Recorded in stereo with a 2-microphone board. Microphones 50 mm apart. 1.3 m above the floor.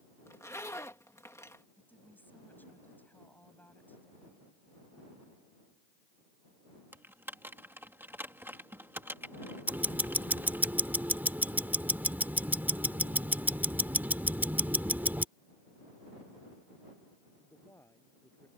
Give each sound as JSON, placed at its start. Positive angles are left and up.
{"t": 0.3, "sound": "a zipper", "side_deg": 75}
{"t": 1.8, "sound": "a woman speaking", "side_deg": 40}
{"t": 6.9, "sound": "typing on a keyboard", "side_deg": -45}
{"t": 9.7, "sound": "ticking", "side_deg": -40}
{"t": 17.4, "sound": "a man speaking", "side_deg": 60}